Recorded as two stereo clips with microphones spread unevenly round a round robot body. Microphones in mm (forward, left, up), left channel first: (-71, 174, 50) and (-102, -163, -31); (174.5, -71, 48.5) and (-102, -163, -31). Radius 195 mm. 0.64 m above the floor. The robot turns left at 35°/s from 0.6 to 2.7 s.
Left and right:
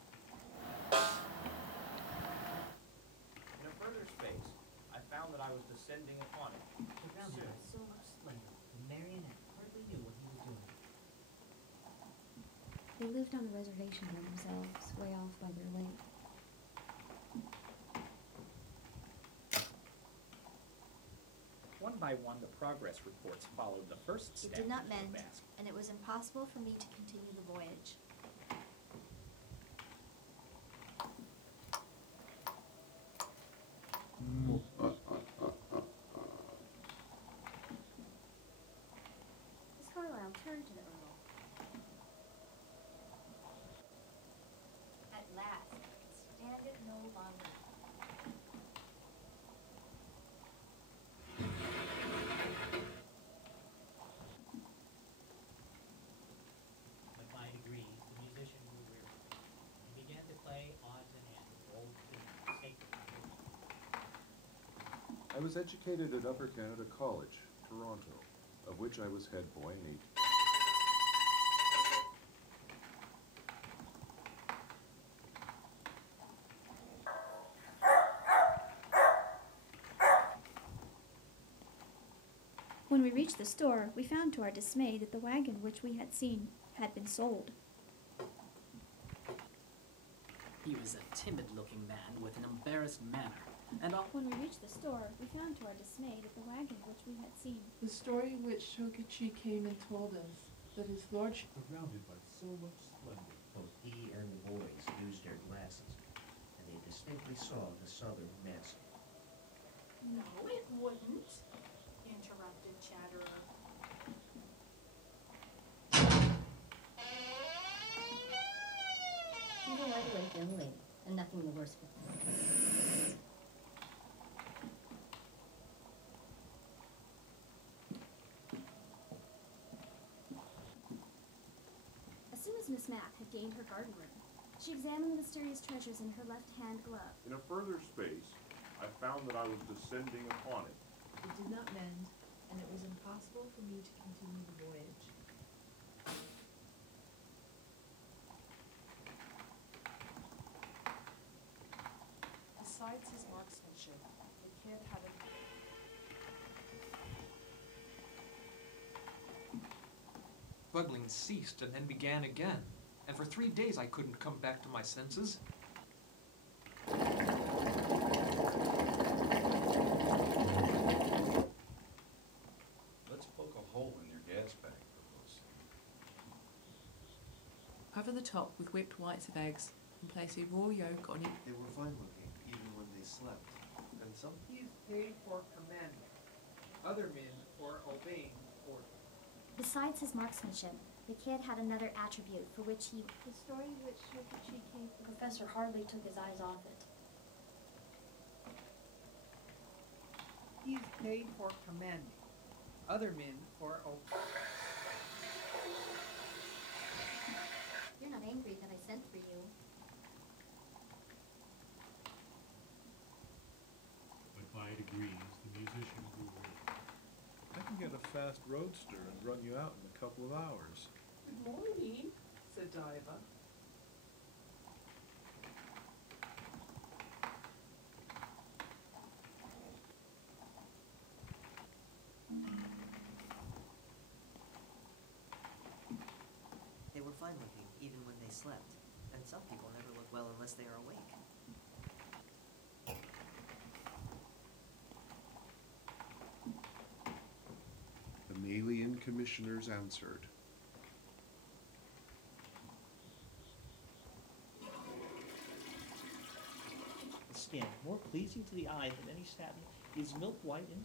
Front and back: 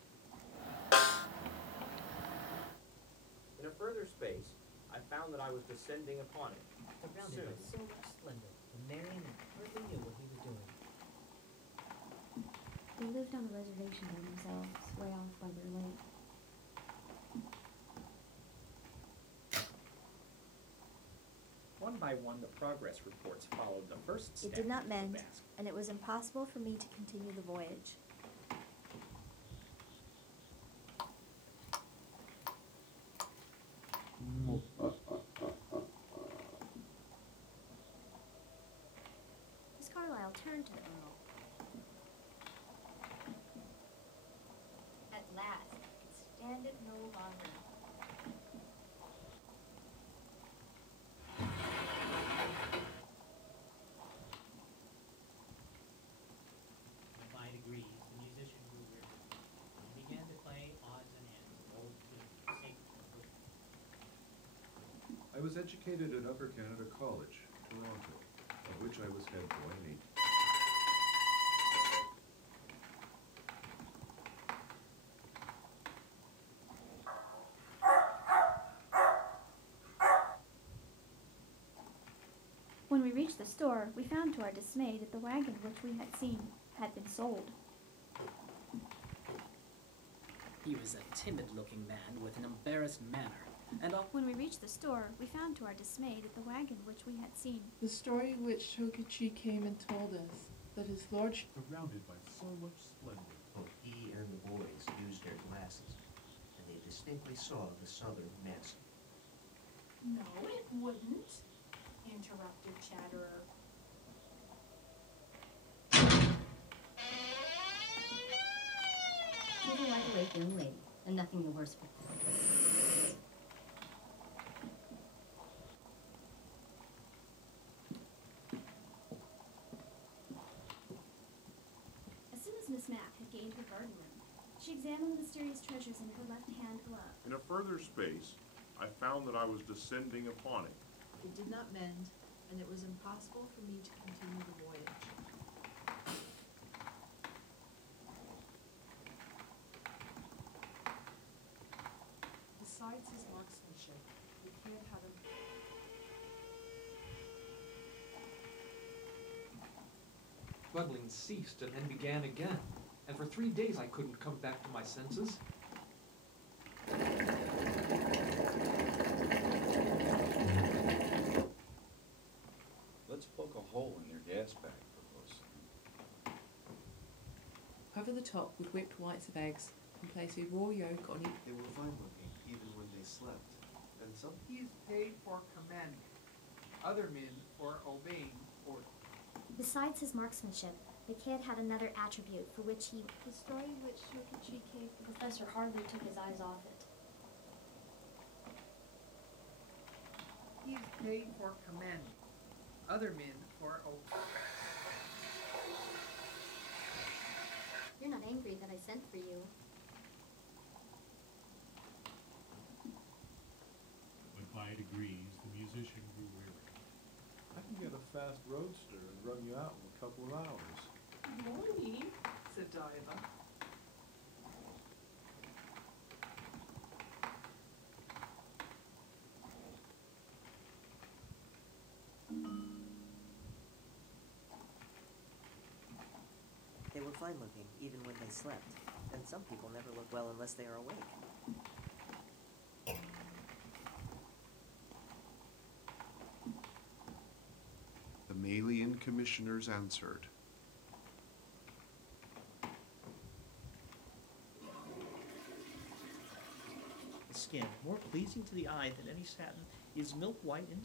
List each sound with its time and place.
0.9 s a snare drum: 35° right, 0.7 m; by 1.3 s 45° right, 0.7 m
3.6 s a man speaking: 70° right, 2.5 m
7.0 s a man speaking: 50° right, 3.5 m
13.0 s a woman speaking: 140° left, 0.7 m
19.5 s a crack: 160° left, 1.6 m
21.8 s a man speaking: 135° right, 0.8 m
24.4 s a woman speaking: 90° right, 0.9 m
31.0 s a running tap: 45° left, 0.6 m
34.2 s laughter: 115° left, 0.5 m
39.8 s a woman speaking: 10° right, 0.9 m
45.1 s a woman speaking: 35° right, 3 m
51.2 s a sliding door: 15° left, 3 m
57.2 s a man speaking: 50° left, 1.3 m
62.5 s a piano: 135° right, 1.6 m
65.3 s a man speaking: 170° left, 1.1 m
70.2 s a violin: 55° left, 1.8 m
77.1 s a dog barking: 145° left, 1.4 m
82.9 s a woman speaking: 155° left, 0.5 m
88.2 s dishes clattering: 70° left, 1.9 m
90.7 s a man speaking: 130° right, 1.0 m
94.1 s a woman speaking: straight ahead, 0.6 m
97.8 s a woman speaking: 50° right, 1.3 m
101.5 s a man speaking: 25° right, 1.9 m
103.5 s a man speaking: 20° left, 2.5 m
110.0 s a woman speaking: 35° left, 2 m
115.9 s a door slam: 15° right, 3 m
119.6 s a woman speaking: 25° right, 1.7 m
122.0 s breathing: 25° right, 3 m
127.9 s footsteps: 130° right, 1.1 m; by 132.2 s 40° right, 3 m
132.3 s a woman speaking: straight behind, 1.2 m
137.2 s a man speaking: 25° right, 0.8 m
141.2 s a woman speaking: 30° right, 1.9 m
146.1 s a snare drum: 35° left, 2.5 m
152.6 s a woman speaking: 65° left, 1.0 m
155.2 s a violin: 30° left, 2.5 m
160.7 s a man speaking: 115° left, 1.3 m
166.9 s boiling: 155° right, 1.2 m
170.4 s breathing: 30° right, 0.7 m
173.1 s a man speaking: 95° right, 1.9 m
177.9 s a woman speaking: 80° left, 0.7 m
181.4 s a man speaking: 50° left, 1.6 m
184.5 s a man speaking: 5° left, 2.5 m
189.6 s a woman speaking: 40° left, 0.6 m
193.2 s a woman speaking: 20° right, 1.3 m
195.0 s a woman speaking: 50° left, 1.8 m
200.7 s a man speaking: 150° right, 1.2 m
204.1 s a running tap: 150° right, 1.5 m
208.0 s a woman speaking: 40° right, 1.9 m
214.3 s a man speaking: 40° left, 2.5 m
217.5 s a man speaking: 150° left, 0.9 m
221.2 s a woman speaking: 20° left, 3 m
232.3 s a ringtone: 65° right, 2.5 m
236.9 s a man speaking: 90° right, 1.0 m
242.9 s a clunk: 45° right, 0.9 m
248.3 s a man speaking: 20° left, 0.6 m
254.6 s a toilet flushing: 115° left, 1.6 m
257.3 s a man speaking: 5° left, 0.6 m